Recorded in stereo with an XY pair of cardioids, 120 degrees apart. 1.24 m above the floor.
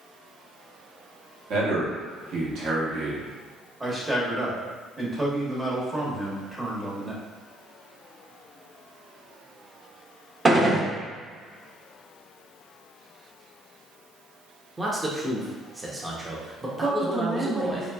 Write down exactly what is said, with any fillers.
Better, he interrogated. I staggered up, and tugging the metal from him, turned on the net. What's the truth? Said Sancho. But that was when I was a boy.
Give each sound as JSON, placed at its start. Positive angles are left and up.
{"t": 1.5, "sound": "a man speaking", "azimuth_deg": -60, "distance_m": 1.1}
{"t": 3.8, "sound": "a man speaking", "azimuth_deg": -20, "distance_m": 1.1}
{"t": 10.4, "sound": "a gunshot", "azimuth_deg": -30, "distance_m": 0.9}
{"t": 14.8, "sound": "a man speaking", "azimuth_deg": -15, "distance_m": 0.7}
{"t": 16.8, "sound": "a woman speaking", "azimuth_deg": -50, "distance_m": 1.0}